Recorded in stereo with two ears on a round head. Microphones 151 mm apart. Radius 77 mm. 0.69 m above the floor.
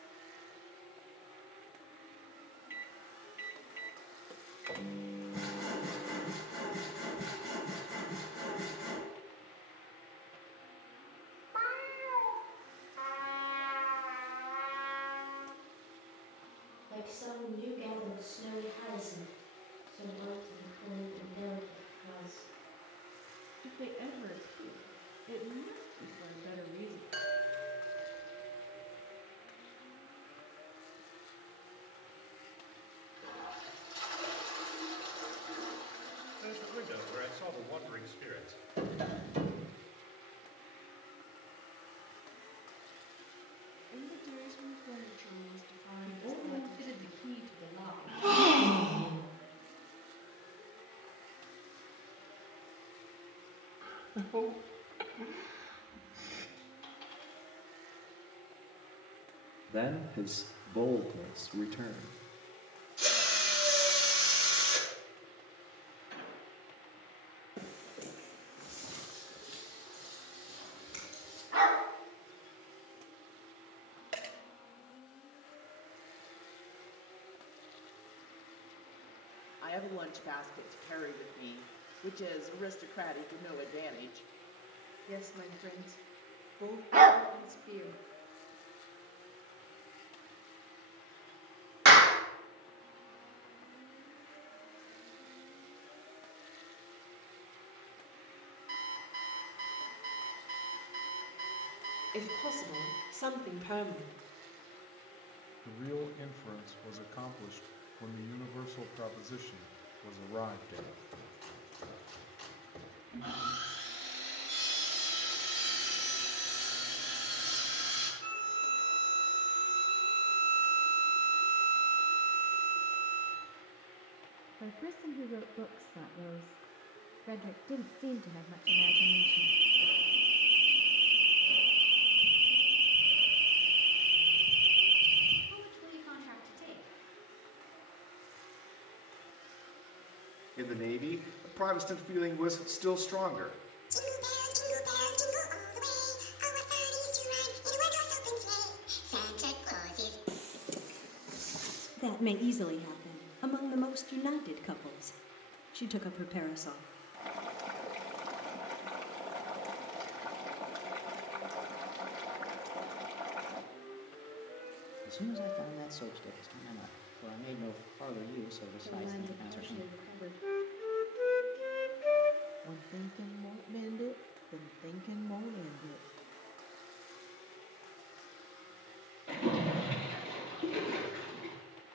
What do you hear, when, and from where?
2.7 s a microwave: 15° right (ahead or behind), 0.5 m
5.3 s sawing: 35° right (ahead or behind), 4.5 m
11.5 s a cat meowing: 75° right (ahead or behind), 1.8 m
13.0 s a trumpet: 50° right (ahead or behind), 3 m
16.9 s a woman speaking: 70° right (ahead or behind), 6 m
23.6 s a woman speaking: 65° right (ahead or behind), 1.1 m
27.1 s a chime: 70° right (ahead or behind), 5 m
33.2 s a toilet flushing: 30° right (ahead or behind), 1.5 m
36.4 s a man speaking: 75° right (ahead or behind), 2 m
38.8 s tapping: 40° right (ahead or behind), 1.0 m
43.9 s a woman speaking: 55° right (ahead or behind), 1.8 m
46.0 s a woman speaking: 55° right (ahead or behind), 5 m
48.1 s a gasp: 45° right (ahead or behind), 1.5 m
53.8 s laughter: 15° right (ahead or behind), 0.8 m
56.6 s a dropped coin: 75° right (ahead or behind), 4 m
59.7 s a man speaking: 30° right (ahead or behind), 0.8 m
63.0 s a drill: 70° right (ahead or behind), 3 m
66.1 s an explosion: 60° right (ahead or behind), 3 m
67.6 s footsteps: 75° right (ahead or behind), 4.5 m; by 71.4 s 70° right (ahead or behind), 7.5 m
71.5 s a dog barking: 65° right (ahead or behind), 2 m
74.1 s a dropped coin: 45° right (ahead or behind), 1.3 m
79.6 s a woman speaking: 20° left (ahead or behind), 0.7 m
85.1 s a woman speaking: 55° right (ahead or behind), 1.9 m
86.9 s a dog barking: 45° right (ahead or behind), 0.6 m
91.8 s a clap: 65° right (ahead or behind), 1.5 m
98.7 s an alarm clock: 50° right (ahead or behind), 3 m
102.1 s a woman speaking: 45° right (ahead or behind), 2 m
105.7 s a man speaking: 20° left (ahead or behind), 0.7 m
110.7 s chopping: 65° right (ahead or behind), 3 m
113.1 s sawing: 85° right, 3.5 m
118.2 s a violin: 55° right (ahead or behind), 2.5 m
124.6 s a woman speaking: 15° right (ahead or behind), 0.5 m
128.7 s an alarm: 55° right (ahead or behind), 1.6 m
135.5 s a woman speaking: 80° right, 4.5 m
140.6 s a man speaking: 10° right (ahead or behind), 1.2 m
143.9 s singing: 50° left (ahead or behind), 1.0 m
150.3 s footsteps: 35° right (ahead or behind), 1.0 m; by 151.9 s 65° right (ahead or behind), 1.9 m
152.0 s a woman speaking: 30° left (ahead or behind), 0.6 m
157.1 s boiling: 25° right (ahead or behind), 1.5 m
163.7 s a flute: 40° right (ahead or behind), 4 m
165.1 s a man speaking: 25° left (ahead or behind), 0.6 m
168.8 s a woman speaking: 35° right (ahead or behind), 1.3 m
170.4 s a flute: centre (ahead or behind), 0.7 m
172.6 s a woman speaking: 10° right (ahead or behind), 0.6 m
179.3 s a splash: 75° right (ahead or behind), 6 m